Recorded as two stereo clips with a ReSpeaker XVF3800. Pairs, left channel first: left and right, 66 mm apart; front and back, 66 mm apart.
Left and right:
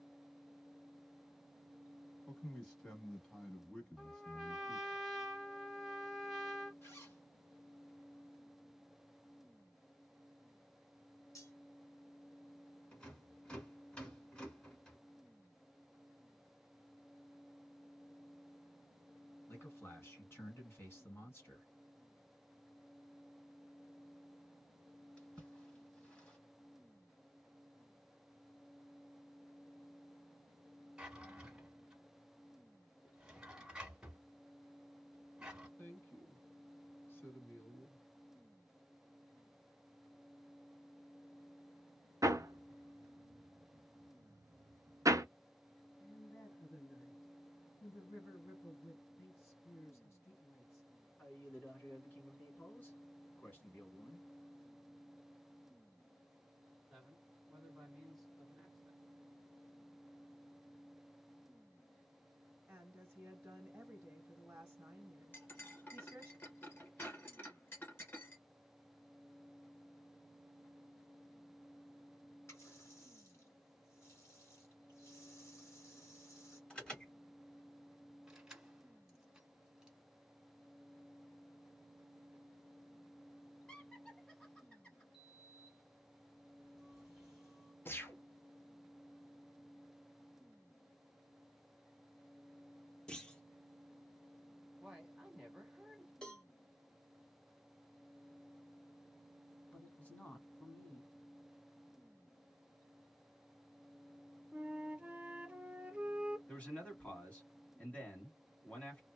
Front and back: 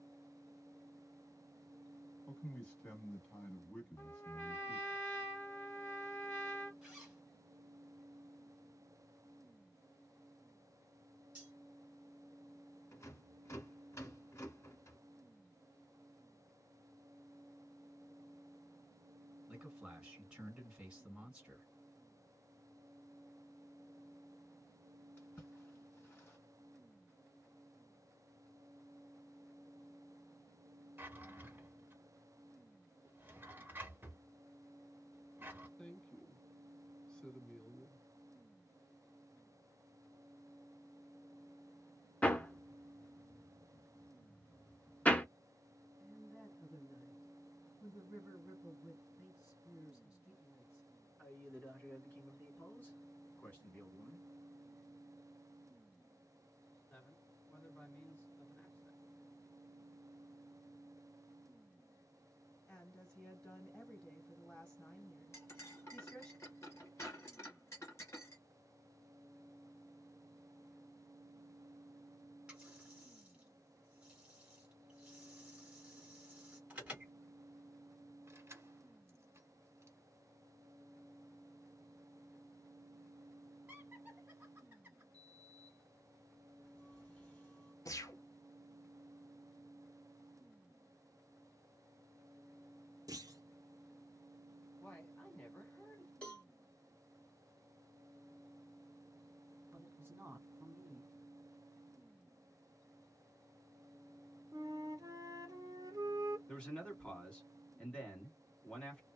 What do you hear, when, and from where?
2.3 s a man speaking: 35° left, 1.0 m
4.0 s a trumpet: 5° right, 1.1 m
6.8 s a zipper: 95° left, 1.8 m
11.3 s cutlery clinking: 110° left, 1.4 m
12.9 s a rattle: 20° left, 1.3 m
19.5 s a man speaking: 115° left, 1.9 m
25.2 s a splash: 30° left, 2.0 m
31.0 s a drawer: 160° right, 0.9 m
35.8 s a woman speaking: 70° left, 1.1 m
42.2 s hammering: 65° right, 0.6 m
46.0 s a man speaking: 105° left, 2 m
51.2 s a man speaking: 40° left, 1.9 m
56.9 s a man speaking: 5° right, 1.4 m
62.7 s a woman speaking: 50° right, 1.5 m
65.3 s cutlery clinking: 35° left, 1.4 m
72.5 s a running tap: 110° left, 1.4 m
76.7 s an alarm: 140° left, 1.5 m
78.3 s keys jangling: 170° right, 0.9 m
83.7 s laughter: 155° left, 1.2 m
85.1 s a sliding door: 15° right, 1.7 m
87.8 s a gunshot: 30° left, 0.7 m
93.1 s a clunk: 165° left, 0.7 m
94.8 s a woman speaking: 30° right, 1.0 m
96.2 s a cowbell: 35° left, 1.6 m
99.7 s a man speaking: 145° left, 1.3 m
104.5 s a flute: 160° right, 0.6 m
106.5 s a man speaking: 50° left, 1.5 m